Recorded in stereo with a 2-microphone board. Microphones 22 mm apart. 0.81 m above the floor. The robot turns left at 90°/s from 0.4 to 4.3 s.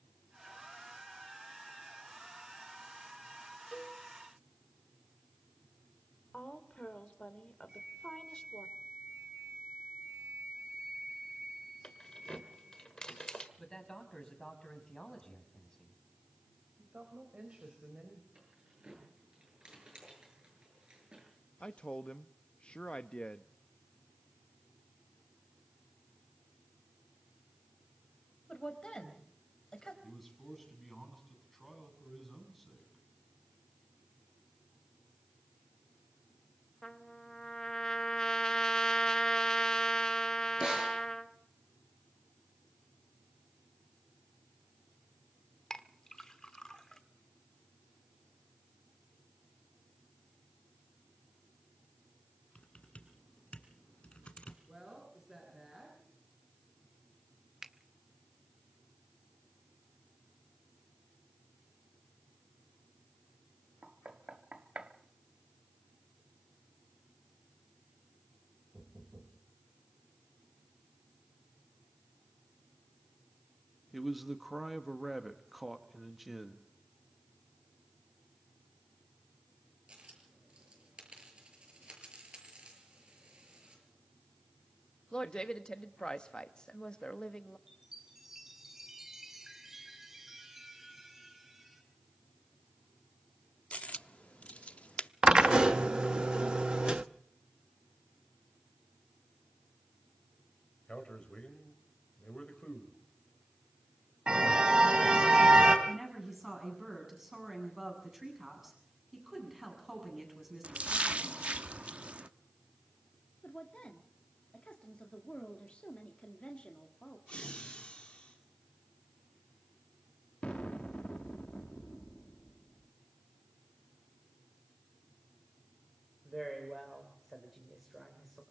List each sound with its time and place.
3.7 s a cowbell: 15° left (ahead or behind), 4.5 m; by 4.0 s 10° right (ahead or behind), 4.5 m
6.3 s a woman speaking: 55° left (ahead or behind), 2.5 m
7.7 s a flute: 30° right (ahead or behind), 10 m
11.8 s keys jangling: 30° left (ahead or behind), 1.9 m
13.6 s a man speaking: 25° left (ahead or behind), 5 m
16.8 s a woman speaking: 60° right (ahead or behind), 4.5 m
18.4 s keys jangling: 50° right (ahead or behind), 8.5 m
21.6 s a man speaking: 55° left (ahead or behind), 0.5 m
28.5 s a woman speaking: 40° left (ahead or behind), 4 m
30.0 s a man speaking: 10° left (ahead or behind), 7 m
36.8 s a trumpet: 35° left (ahead or behind), 1.2 m
40.6 s a snare drum: 45° right (ahead or behind), 7.5 m
45.7 s a clink: 20° left (ahead or behind), 1.0 m
52.5 s typing on a keyboard: 70° left (ahead or behind), 2 m
54.7 s a woman speaking: 25° right (ahead or behind), 9.5 m
57.6 s a finger snap: 25° right (ahead or behind), 0.8 m
63.8 s knocking: 65° right (ahead or behind), 1.3 m
68.7 s knocking: 65° right (ahead or behind), 3 m
73.9 s a man speaking: 5° right (ahead or behind), 1.3 m
79.9 s a dropped coin: 45° right (ahead or behind), 6.5 m
85.1 s a woman speaking: 45° left (ahead or behind), 1.2 m
87.7 s a chime: 10° right (ahead or behind), 3.5 m
93.7 s a dropped coin: 70° left (ahead or behind), 0.5 m
95.2 s a drill: 40° right (ahead or behind), 0.6 m
100.9 s a man speaking: 40° left (ahead or behind), 3.5 m
104.3 s a car horn: 40° right (ahead or behind), 3 m
105.8 s a woman speaking: 15° right (ahead or behind), 8.5 m
110.6 s a splash: 75° right (ahead or behind), 0.6 m
113.4 s a woman speaking: 60° left (ahead or behind), 1.7 m
117.3 s laughter: 65° left (ahead or behind), 2 m
120.4 s an explosion: 70° left (ahead or behind), 1.4 m
126.2 s a man speaking: 15° right (ahead or behind), 3 m